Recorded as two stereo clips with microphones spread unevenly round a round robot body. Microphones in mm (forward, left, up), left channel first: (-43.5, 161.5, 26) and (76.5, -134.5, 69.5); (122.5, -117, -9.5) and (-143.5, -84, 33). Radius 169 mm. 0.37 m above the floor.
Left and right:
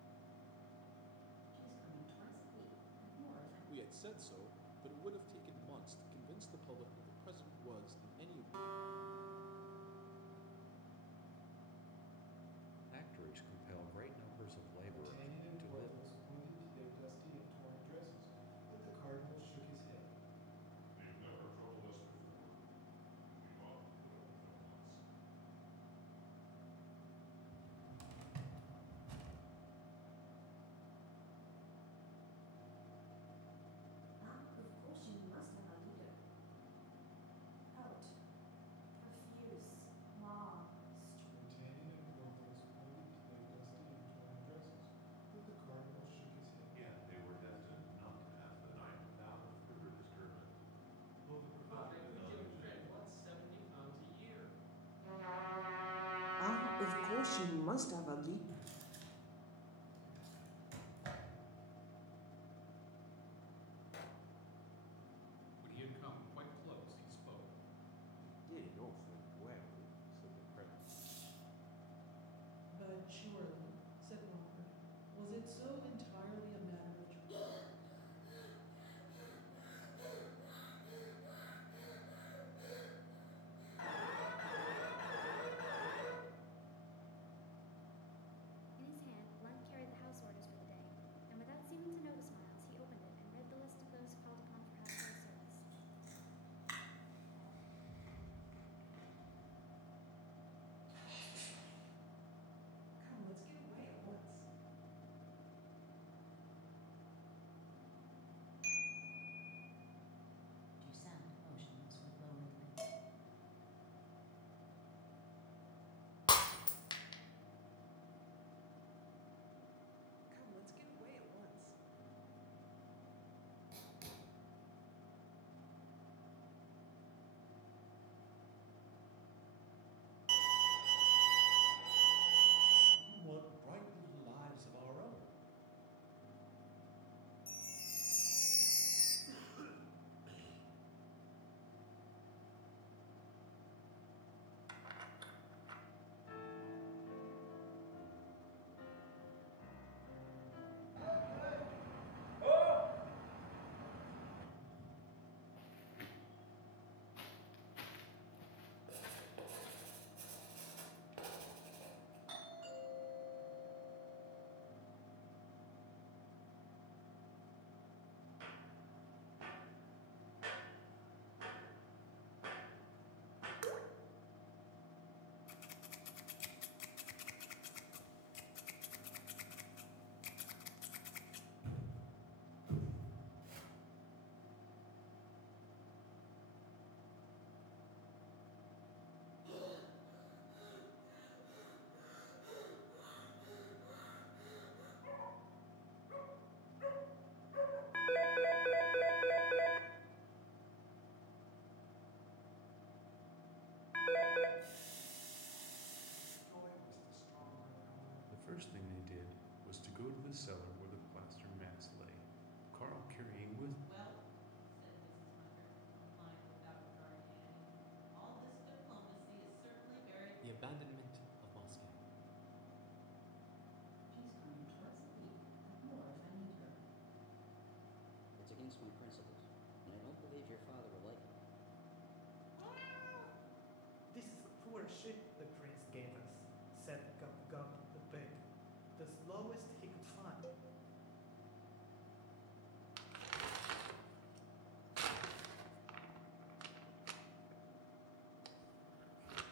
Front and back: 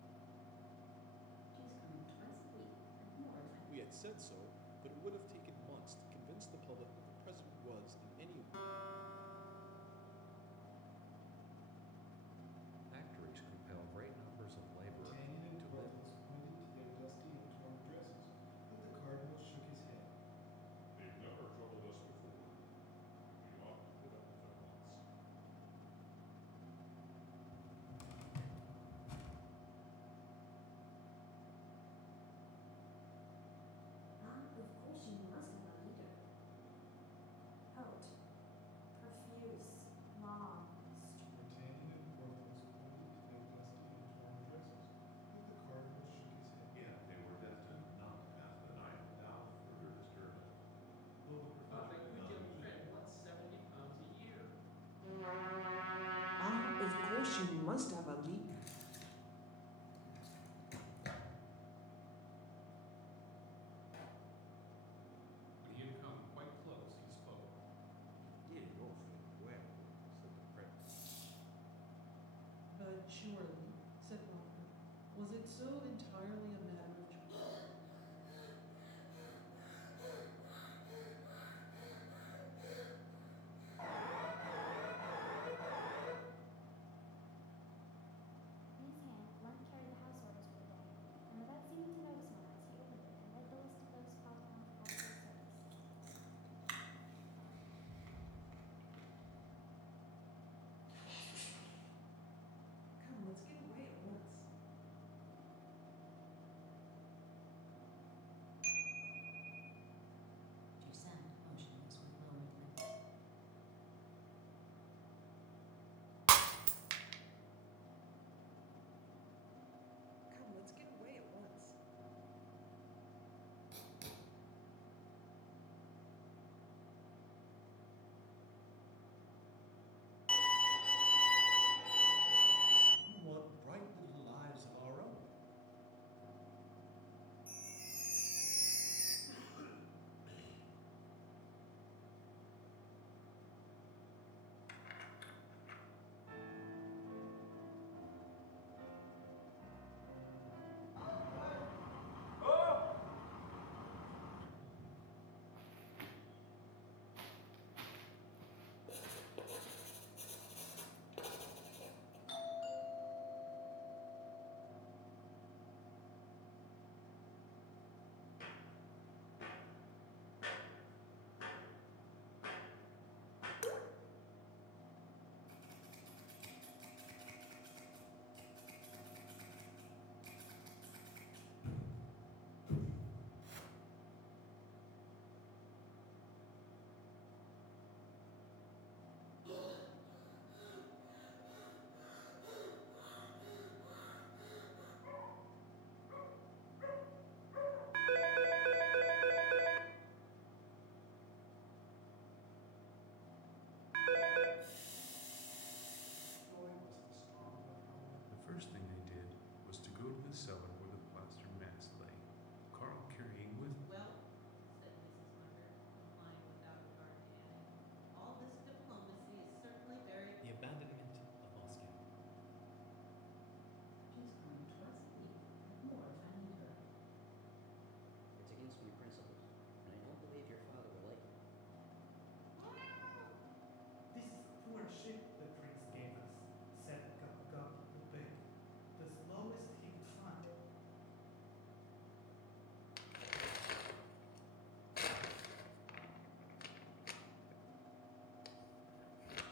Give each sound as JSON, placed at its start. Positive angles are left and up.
{"t": 1.5, "sound": "a woman speaking", "azimuth_deg": -60, "distance_m": 7.0}
{"t": 3.7, "sound": "a man speaking", "azimuth_deg": -145, "distance_m": 0.8}
{"t": 8.5, "sound": "a guitar", "azimuth_deg": -40, "distance_m": 1.6}
{"t": 12.9, "sound": "a man speaking", "azimuth_deg": 135, "distance_m": 1.0}
{"t": 14.9, "sound": "a man speaking", "azimuth_deg": -45, "distance_m": 3.5}
{"t": 20.9, "sound": "a man speaking", "azimuth_deg": -45, "distance_m": 6.0}
{"t": 27.5, "sound": "a cupboard door", "azimuth_deg": -25, "distance_m": 1.8}
{"t": 34.2, "sound": "a woman speaking", "azimuth_deg": -55, "distance_m": 5.5}
{"t": 37.7, "sound": "a woman speaking", "azimuth_deg": -85, "distance_m": 5.0}
{"t": 41.3, "sound": "a man speaking", "azimuth_deg": 10, "distance_m": 4.5}
{"t": 46.7, "sound": "a man speaking", "azimuth_deg": -55, "distance_m": 6.5}
{"t": 51.7, "sound": "a woman speaking", "azimuth_deg": -50, "distance_m": 7.0}
{"t": 55.0, "sound": "a trumpet", "azimuth_deg": -115, "distance_m": 4.5}
{"t": 56.4, "sound": "a woman speaking", "azimuth_deg": 65, "distance_m": 1.5}
{"t": 58.5, "sound": "a drawer", "azimuth_deg": -60, "distance_m": 3.0}
{"t": 63.9, "sound": "a pop", "azimuth_deg": 55, "distance_m": 0.6}
{"t": 65.6, "sound": "a man speaking", "azimuth_deg": 130, "distance_m": 2.0}
{"t": 68.2, "sound": "a man speaking", "azimuth_deg": 160, "distance_m": 1.0}
{"t": 70.8, "sound": "a dropped coin", "azimuth_deg": -60, "distance_m": 6.0}
{"t": 72.7, "sound": "a woman speaking", "azimuth_deg": -135, "distance_m": 2.5}
{"t": 77.3, "sound": "breathing", "azimuth_deg": 35, "distance_m": 3.0}
{"t": 83.8, "sound": "an alarm", "azimuth_deg": 70, "distance_m": 2.5}
{"t": 88.8, "sound": "a woman speaking", "azimuth_deg": 60, "distance_m": 1.4}
{"t": 94.8, "sound": "chewing", "azimuth_deg": -150, "distance_m": 2.5}
{"t": 100.9, "sound": "a sneeze", "azimuth_deg": -65, "distance_m": 5.0}
{"t": 103.0, "sound": "a woman speaking", "azimuth_deg": -65, "distance_m": 6.0}
{"t": 108.6, "sound": "a chime", "azimuth_deg": -125, "distance_m": 6.0}
{"t": 110.8, "sound": "a woman speaking", "azimuth_deg": -165, "distance_m": 2.5}
{"t": 112.8, "sound": "dishes clattering", "azimuth_deg": -160, "distance_m": 2.5}
{"t": 116.3, "sound": "breaking glass", "azimuth_deg": -175, "distance_m": 0.9}
{"t": 120.3, "sound": "a woman speaking", "azimuth_deg": -130, "distance_m": 1.5}
{"t": 123.7, "sound": "writing", "azimuth_deg": -135, "distance_m": 2.5}
{"t": 130.3, "sound": "a violin", "azimuth_deg": -95, "distance_m": 0.5}
{"t": 133.1, "sound": "a man speaking", "azimuth_deg": -135, "distance_m": 2.0}
{"t": 137.5, "sound": "a chime", "azimuth_deg": 75, "distance_m": 1.3}
{"t": 139.3, "sound": "a cough", "azimuth_deg": -20, "distance_m": 1.3}
{"t": 144.7, "sound": "keys jangling", "azimuth_deg": 15, "distance_m": 1.1}
{"t": 146.3, "sound": "a piano", "azimuth_deg": 140, "distance_m": 1.4}
{"t": 151.0, "sound": "a shout", "azimuth_deg": -5, "distance_m": 2.5}
{"t": 154.6, "sound": "footsteps", "azimuth_deg": -165, "distance_m": 2.5}
{"t": 158.9, "sound": "writing", "azimuth_deg": -75, "distance_m": 2.5}
{"t": 162.3, "sound": "a doorbell", "azimuth_deg": -45, "distance_m": 7.5}
{"t": 168.4, "sound": "footsteps", "azimuth_deg": -65, "distance_m": 4.5}
{"t": 173.6, "sound": "dripping", "azimuth_deg": -65, "distance_m": 1.5}
{"t": 175.5, "sound": "scissors", "azimuth_deg": 95, "distance_m": 0.9}
{"t": 181.6, "sound": "a thud", "azimuth_deg": -30, "distance_m": 3.5}
{"t": 183.4, "sound": "a whoosh", "azimuth_deg": -135, "distance_m": 2.0}
{"t": 189.4, "sound": "breathing", "azimuth_deg": -115, "distance_m": 4.0}
{"t": 195.0, "sound": "a dog barking", "azimuth_deg": 50, "distance_m": 2.0}
{"t": 197.9, "sound": "a phone ringing", "azimuth_deg": -170, "distance_m": 1.2}
{"t": 204.6, "sound": "a running tap", "azimuth_deg": -50, "distance_m": 8.0}
{"t": 206.5, "sound": "a woman speaking", "azimuth_deg": 140, "distance_m": 3.0}
{"t": 208.3, "sound": "a man speaking", "azimuth_deg": -5, "distance_m": 1.5}
{"t": 213.9, "sound": "a woman speaking", "azimuth_deg": -110, "distance_m": 5.0}
{"t": 220.4, "sound": "a man speaking", "azimuth_deg": 10, "distance_m": 1.3}
{"t": 224.1, "sound": "a woman speaking", "azimuth_deg": -35, "distance_m": 5.5}
{"t": 228.4, "sound": "a man speaking", "azimuth_deg": 130, "distance_m": 0.9}
{"t": 232.6, "sound": "a cat meowing", "azimuth_deg": 125, "distance_m": 1.8}
{"t": 234.1, "sound": "a man speaking", "azimuth_deg": 25, "distance_m": 2.0}
{"t": 240.4, "sound": "a cowbell", "azimuth_deg": 35, "distance_m": 1.0}
{"t": 243.0, "sound": "crumpling", "azimuth_deg": -35, "distance_m": 1.1}